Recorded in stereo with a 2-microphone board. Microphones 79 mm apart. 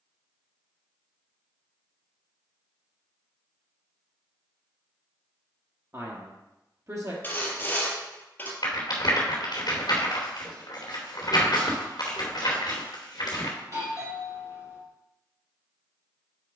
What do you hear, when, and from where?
5.9 s a man speaking: 45° right (ahead or behind), 1.9 m
7.2 s sawing: 25° left (ahead or behind), 1.9 m
8.6 s a rattle: 60° left (ahead or behind), 3 m
13.6 s a doorbell: 50° right (ahead or behind), 3.5 m